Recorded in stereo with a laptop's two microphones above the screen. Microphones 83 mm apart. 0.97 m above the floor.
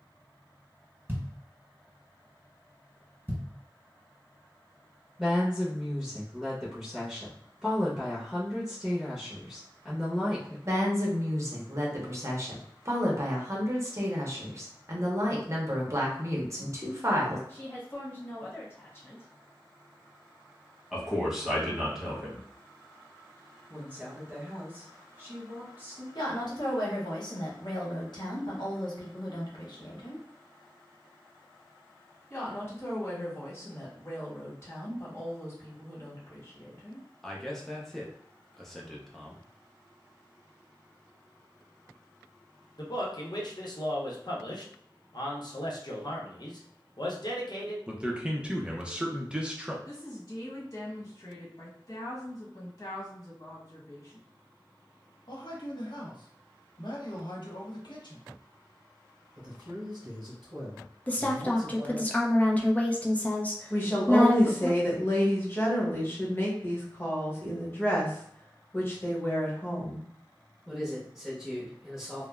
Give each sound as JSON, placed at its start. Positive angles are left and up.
{"t": 1.1, "sound": "a thud", "side_deg": -25, "distance_m": 0.9}
{"t": 5.2, "sound": "a woman speaking", "side_deg": -5, "distance_m": 0.6}
{"t": 10.7, "sound": "a woman speaking", "side_deg": -35, "distance_m": 0.8}
{"t": 17.5, "sound": "a woman speaking", "side_deg": 30, "distance_m": 1.2}
{"t": 20.9, "sound": "a man speaking", "side_deg": -5, "distance_m": 1.4}
{"t": 23.7, "sound": "a woman speaking", "side_deg": -20, "distance_m": 1.3}
{"t": 26.1, "sound": "a woman speaking", "side_deg": 60, "distance_m": 0.9}
{"t": 32.3, "sound": "a woman speaking", "side_deg": 30, "distance_m": 1.2}
{"t": 37.2, "sound": "a man speaking", "side_deg": 5, "distance_m": 0.6}
{"t": 42.8, "sound": "a man speaking", "side_deg": 55, "distance_m": 0.7}
{"t": 47.9, "sound": "a man speaking", "side_deg": -15, "distance_m": 0.6}
{"t": 49.9, "sound": "a woman speaking", "side_deg": 45, "distance_m": 1.5}
{"t": 55.3, "sound": "a man speaking", "side_deg": 60, "distance_m": 1.1}
{"t": 59.4, "sound": "a man speaking", "side_deg": -50, "distance_m": 1.0}
{"t": 61.1, "sound": "a woman speaking", "side_deg": 20, "distance_m": 0.6}
{"t": 63.7, "sound": "a woman speaking", "side_deg": 25, "distance_m": 0.9}
{"t": 70.7, "sound": "a man speaking", "side_deg": 0, "distance_m": 0.7}